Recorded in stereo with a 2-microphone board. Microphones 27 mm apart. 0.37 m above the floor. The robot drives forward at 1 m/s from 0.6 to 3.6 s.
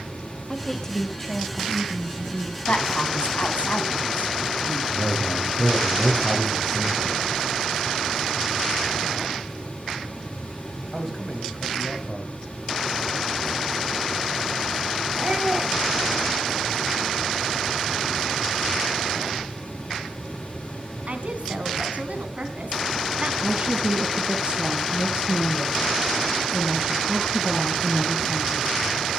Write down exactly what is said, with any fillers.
I'd hate to be the trail for anything and be flat toppers outside of it. I was coming to cut you off on. I did so, but for little purpose. I should be at the bookstore next Monday, and I should talk to God another time.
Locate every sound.
0.5 s a woman speaking: 25° left (ahead or behind), 1.5 m; by 2.6 s 10° left (ahead or behind), 3 m
2.7 s a woman speaking: 60° left (ahead or behind), 3.5 m; by 4.8 s 65° left (ahead or behind), 3 m
4.9 s a man speaking: 15° right (ahead or behind), 8.5 m
10.9 s a man speaking: 10° right (ahead or behind), 2.5 m
15.1 s a squeak: 35° right (ahead or behind), 5.5 m
21.1 s a woman speaking: 55° right (ahead or behind), 3.5 m
23.4 s a woman speaking: 35° right (ahead or behind), 6 m